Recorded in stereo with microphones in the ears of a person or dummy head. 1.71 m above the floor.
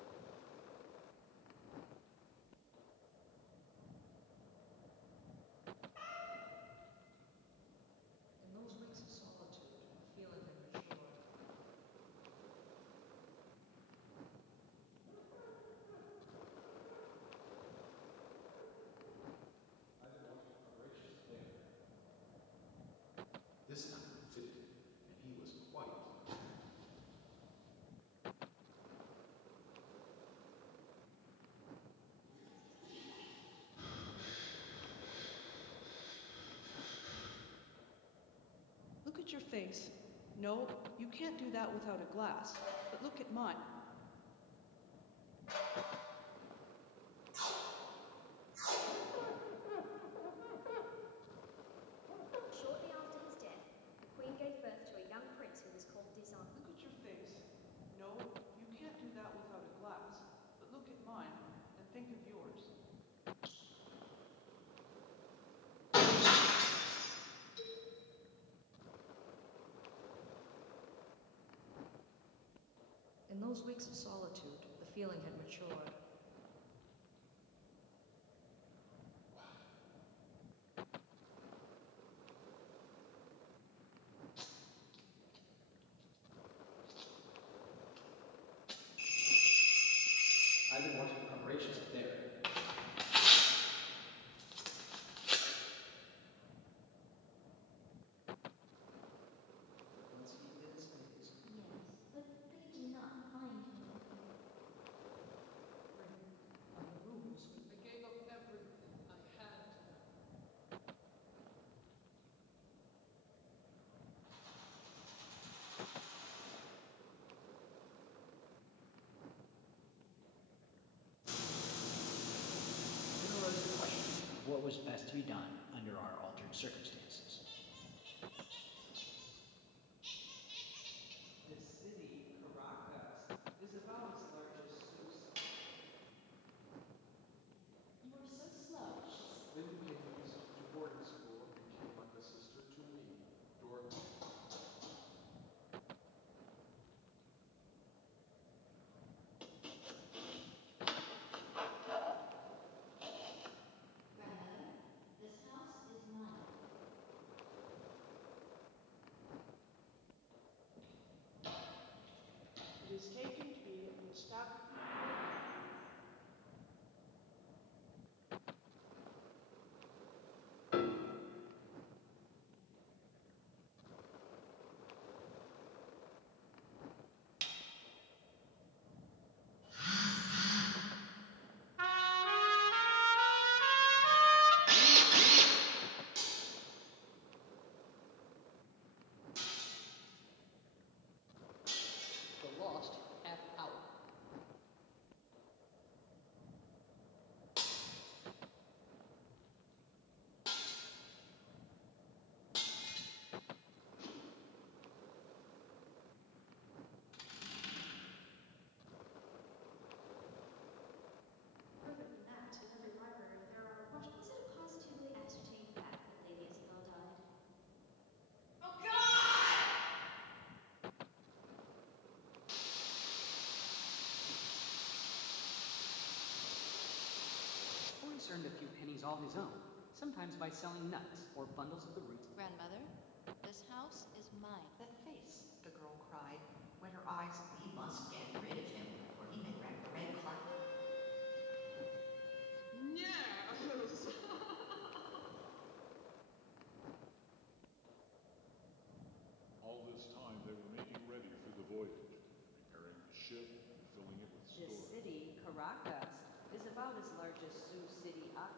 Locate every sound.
6.0 s a cat meowing: 10° left (ahead or behind), 4 m
8.4 s a woman speaking: 65° right (ahead or behind), 1.6 m
15.0 s a squeak: 40° right (ahead or behind), 3.5 m
20.0 s a man speaking: 30° right (ahead or behind), 1.8 m
23.7 s a man speaking: 70° left (ahead or behind), 2 m
26.3 s a bird: 35° right (ahead or behind), 0.7 m
32.2 s a toilet flushing: 40° right (ahead or behind), 3 m
33.8 s breathing: 15° left (ahead or behind), 3 m
39.0 s a woman speaking: 50° left (ahead or behind), 0.7 m
42.5 s dishes clattering: 50° left (ahead or behind), 2 m
47.3 s tape being pulled: 75° right (ahead or behind), 1.6 m
48.9 s a squeak: 55° left (ahead or behind), 1.0 m
52.5 s a man speaking: 50° left (ahead or behind), 1.1 m
56.5 s a woman speaking: 5° right (ahead or behind), 1.6 m
63.5 s dripping: 25° left (ahead or behind), 2 m
65.9 s breaking glass: 25° left (ahead or behind), 1.9 m
67.6 s a man speaking: 80° left, 1.8 m
73.3 s a woman speaking: 50° right (ahead or behind), 0.6 m
79.3 s whispering: 10° right (ahead or behind), 0.6 m
84.4 s tape being pulled: 5° left (ahead or behind), 1.2 m
89.0 s a bell: 25° left (ahead or behind), 1.4 m
90.7 s a man speaking: 15° right (ahead or behind), 2.5 m
92.4 s tearing paper: 5° left (ahead or behind), 1.0 m
100.0 s a man speaking: 65° right (ahead or behind), 2 m
101.4 s a woman speaking: centre (ahead or behind), 2.0 m
106.0 s a man speaking: 10° left (ahead or behind), 2 m
107.7 s a woman speaking: centre (ahead or behind), 2 m
114.2 s keys jangling: 15° right (ahead or behind), 1.2 m
121.2 s a hiss: 75° left (ahead or behind), 1.2 m
123.2 s a man speaking: 25° left (ahead or behind), 0.9 m
127.5 s a squeak: centre (ahead or behind), 3.5 m
131.4 s a woman speaking: 45° right (ahead or behind), 1.4 m
135.4 s a snare drum: 40° right (ahead or behind), 1.0 m
138.0 s a woman speaking: centre (ahead or behind), 1.5 m
139.5 s a man speaking: 25° left (ahead or behind), 2.5 m
143.9 s running footsteps: 50° left (ahead or behind), 2.5 m
149.4 s chopping: 10° right (ahead or behind), 0.5 m
154.2 s a woman speaking: 50° right (ahead or behind), 1.9 m
160.8 s footsteps: 30° right (ahead or behind), 2.5 m; by 162.7 s 55° right (ahead or behind), 3 m
162.8 s a woman speaking: 30° right (ahead or behind), 0.6 m
164.7 s a whoosh: 75° right (ahead or behind), 2 m
170.7 s a piano: 50° left (ahead or behind), 0.5 m
177.4 s a snare drum: 50° right (ahead or behind), 0.9 m
179.6 s a phone buzzing: 45° right (ahead or behind), 4 m
181.8 s a trumpet: 85° right, 0.7 m
184.7 s a drill: 40° right (ahead or behind), 0.8 m
186.2 s breaking glass: 65° right (ahead or behind), 2 m
192.4 s a man speaking: 30° left (ahead or behind), 1.2 m
197.6 s breaking glass: 25° left (ahead or behind), 1.1 m
204.0 s a whoosh: 60° left (ahead or behind), 1.7 m
207.1 s a squeak: 65° left (ahead or behind), 3.5 m
211.8 s a woman speaking: 65° right (ahead or behind), 2 m
214.2 s a woman speaking: 70° right (ahead or behind), 1.7 m
218.6 s a shout: 40° left (ahead or behind), 2.5 m
222.5 s a hiss: 55° left (ahead or behind), 0.6 m
228.0 s a man speaking: 20° left (ahead or behind), 0.6 m
232.4 s a woman speaking: 65° left (ahead or behind), 0.6 m
234.8 s a woman speaking: centre (ahead or behind), 0.7 m
237.5 s a man speaking: 10° right (ahead or behind), 4.5 m
240.5 s a violin: 65° left (ahead or behind), 3.5 m
242.7 s laughter: 45° left (ahead or behind), 0.8 m
249.6 s a man speaking: 15° right (ahead or behind), 0.8 m
254.5 s a woman speaking: 25° left (ahead or behind), 0.9 m